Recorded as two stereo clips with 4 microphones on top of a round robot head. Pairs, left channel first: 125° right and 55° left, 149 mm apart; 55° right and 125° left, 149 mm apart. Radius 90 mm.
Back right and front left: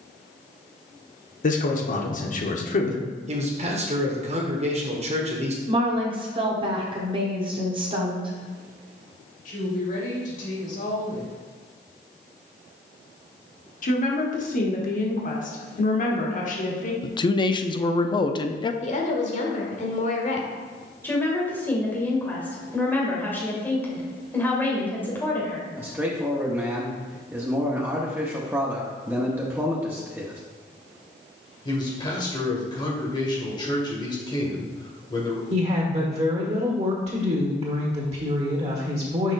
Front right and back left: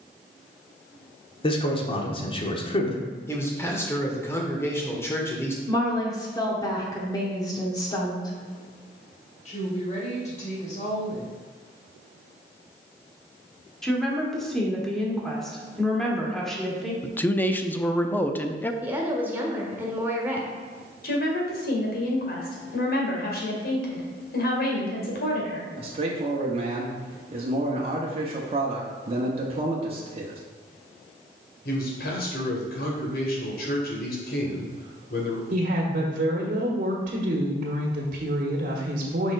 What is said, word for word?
This correspondence ensures truth. He was pastor of the Congregational Church of East. Marlanx fell back, amazed and stunned. She will be ready to take us all in. She remembered the scene at the inquest and remembered how she had fainted. The two nations were remote and every... The other was younger and more erect. She remembered the scene at the inquest and remembered how she had fainted and how Raymond had supported her. A straightforward man is more an artificial product than a diplomatist is. He was pastor of the Congregational Church of East Canaan when the... He had but very little work to do during the period of his boyhood.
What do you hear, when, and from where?
1.4 s a man speaking: 105° right, 1.2 m
3.3 s a man speaking: 15° left, 1.6 m
5.7 s a woman speaking: 5° left, 1.5 m
9.4 s a woman speaking: 95° right, 3 m
13.8 s a woman speaking: 145° right, 1.7 m
17.0 s a man speaking: 120° right, 0.6 m
18.8 s a woman speaking: 160° right, 1.6 m
21.0 s a woman speaking: 45° right, 2 m
25.8 s a man speaking: 125° left, 1.0 m
31.6 s a man speaking: 65° right, 2.5 m
35.5 s a woman speaking: 100° left, 1.5 m